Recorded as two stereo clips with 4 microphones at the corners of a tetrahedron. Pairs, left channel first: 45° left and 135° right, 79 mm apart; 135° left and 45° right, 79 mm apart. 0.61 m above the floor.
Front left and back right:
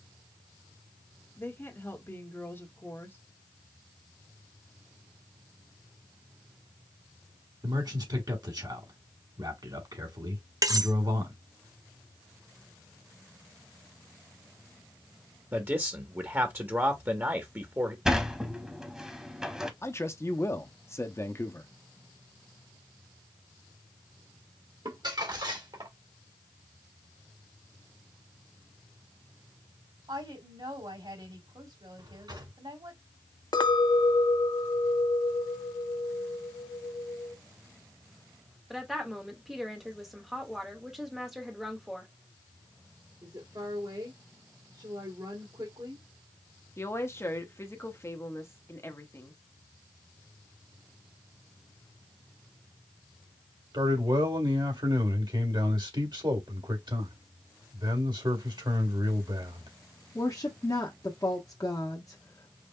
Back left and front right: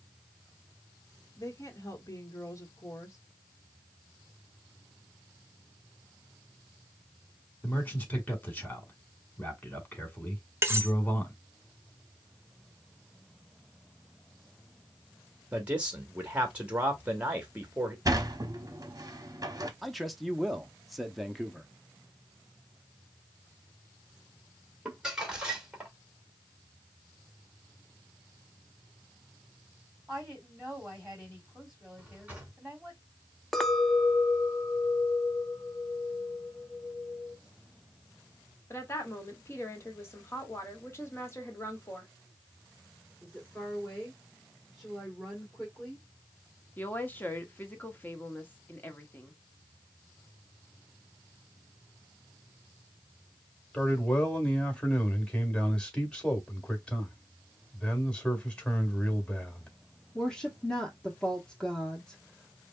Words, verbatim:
They can't help being girls, of course. The merchants picked up the child, wrapped it up carefully, and drove on. Madison would have to drop the knife before he... I trust you will, said Vancouver. I didn't know I had any close relatives, and I went... But at that moment, Peter entered with some hot water, which his master had rung for. Is it far away? Shall I run quickly? He always showed physical feebleness in everything. Started well in the afternoon and came down a steep slope in quick time. Then the surface turned real bad. Worship not the false gods.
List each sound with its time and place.
1.4 s a woman speaking: 100° left, 1.3 m
7.6 s a man speaking: 155° right, 2 m
10.6 s cutlery clinking: 100° right, 0.6 m
15.5 s a man speaking: 100° right, 1.1 m
18.1 s a sliding door: 55° right, 0.9 m
19.8 s a man speaking: 45° left, 0.7 m
24.9 s crumpling: 120° right, 1.5 m
30.1 s a woman speaking: 125° right, 3 m
32.0 s a drawer: 120° right, 3 m
33.5 s a clink: 50° left, 0.6 m
38.7 s a woman speaking: 140° left, 1.4 m
43.2 s a woman speaking: 140° right, 2 m
46.8 s a woman speaking: 80° left, 1.0 m
53.7 s a man speaking: 150° right, 2.0 m
60.1 s a woman speaking: 60° left, 1.0 m